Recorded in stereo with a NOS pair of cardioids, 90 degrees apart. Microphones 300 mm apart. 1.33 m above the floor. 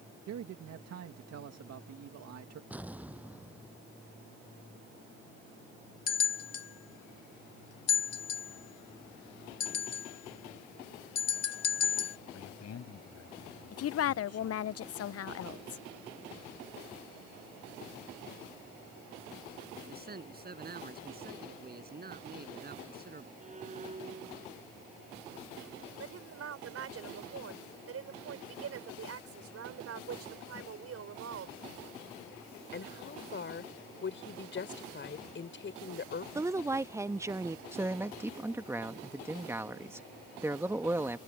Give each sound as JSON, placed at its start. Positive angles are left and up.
{"t": 0.3, "sound": "a man speaking", "azimuth_deg": -60}
{"t": 2.7, "sound": "an explosion", "azimuth_deg": -5}
{"t": 6.1, "sound": "a bell", "azimuth_deg": 55}
{"t": 12.3, "sound": "a man speaking", "azimuth_deg": 60}
{"t": 13.7, "sound": "a woman speaking", "azimuth_deg": 55}
{"t": 19.8, "sound": "a man speaking", "azimuth_deg": -30}
{"t": 23.4, "sound": "a violin", "azimuth_deg": -25}
{"t": 26.0, "sound": "a woman speaking", "azimuth_deg": -50}
{"t": 32.7, "sound": "a woman speaking", "azimuth_deg": 40}
{"t": 36.4, "sound": "a woman speaking", "azimuth_deg": -10}
{"t": 37.7, "sound": "a man speaking", "azimuth_deg": -10}